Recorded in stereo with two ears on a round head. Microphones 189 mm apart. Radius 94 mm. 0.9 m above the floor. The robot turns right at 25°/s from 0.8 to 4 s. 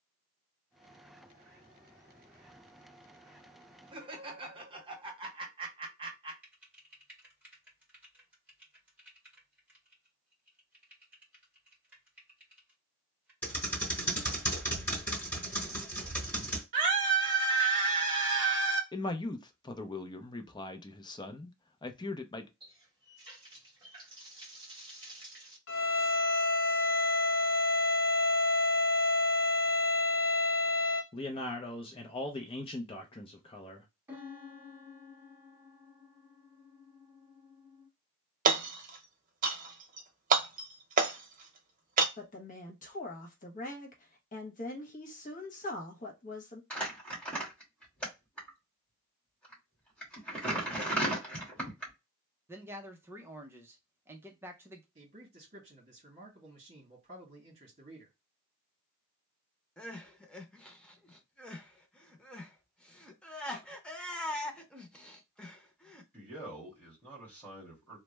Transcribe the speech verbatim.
"In my youth," Father William replied to his son, "I feared it might Leonardo's and all the ancient doctrines of color. But the man tore off the rag, and then he soon saw what was the Then gather three oranges and get back to the A brief description of this remarkable machine will probably interest the reader. To yell is not a sign of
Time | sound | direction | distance
3.9 | laughter | 25° right (ahead or behind) | 0.9 m
6.4 | typing on a keyboard | 10° right (ahead or behind) | 1.8 m
13.4 | typing on a keyboard | 10° left (ahead or behind) | 2 m
16.7 | a scream | 40° right (ahead or behind) | 1.9 m
18.9 | a man speaking | 20° left (ahead or behind) | 0.5 m
22.6 | a running tap | 25° right (ahead or behind) | 1.6 m
25.7 | a violin | 60° left (ahead or behind) | 0.7 m
31.1 | a man speaking | 25° left (ahead or behind) | 0.5 m
34.1 | a piano | 10° right (ahead or behind) | 1.5 m
38.5 | hammering | 40° right (ahead or behind) | 0.7 m
42.2 | a woman speaking | 40° left (ahead or behind) | 1.2 m
46.7 | crumpling | 5° left (ahead or behind) | 1.5 m
52.5 | a man speaking | 10° right (ahead or behind) | 0.5 m
55.0 | a man speaking | 35° right (ahead or behind) | 2.5 m
59.8 | crying | 5° left (ahead or behind) | 0.6 m
66.1 | a man speaking | 10° left (ahead or behind) | 1.6 m